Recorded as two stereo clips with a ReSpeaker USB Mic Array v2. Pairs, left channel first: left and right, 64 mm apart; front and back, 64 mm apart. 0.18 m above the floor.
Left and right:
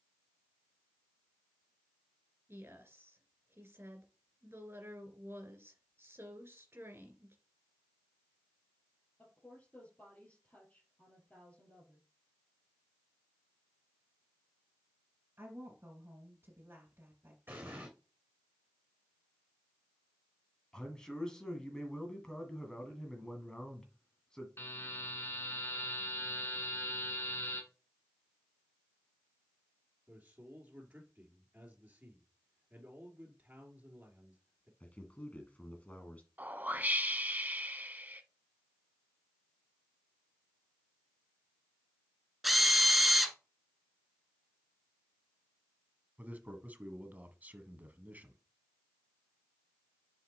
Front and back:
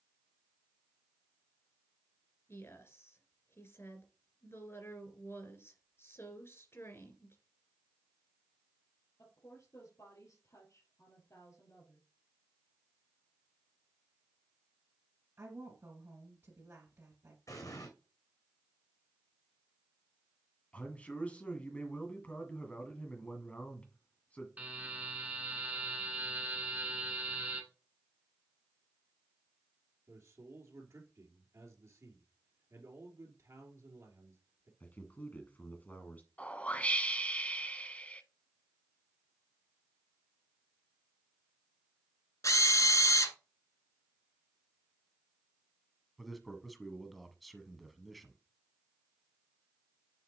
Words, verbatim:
Yes, he said. The letter was so strange. Of course those bodies touch on a thousand others. I won't go home to be laughed at by... I'm sure, sir, you may well be proud to have outed him in one round, said... Their souls were drifting as the sea, and all good towns and lands... I concluded from the flowers... For this purpose, we will adopt certain definition.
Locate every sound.
2.5 s a woman speaking: 45° right, 2.5 m
9.2 s a woman speaking: 25° left, 3.5 m
15.4 s a woman speaking: 135° right, 3 m
17.5 s an explosion: 30° right, 2.5 m
20.7 s a man speaking: 30° left, 1.7 m
24.6 s a buzzer: 120° left, 1.7 m
30.1 s a man speaking: 150° right, 3 m
34.8 s a man speaking: 40° left, 1.2 m
36.4 s a whoosh: 50° right, 0.7 m
42.4 s a drill: straight ahead, 1.0 m
46.2 s a man speaking: 90° right, 1.0 m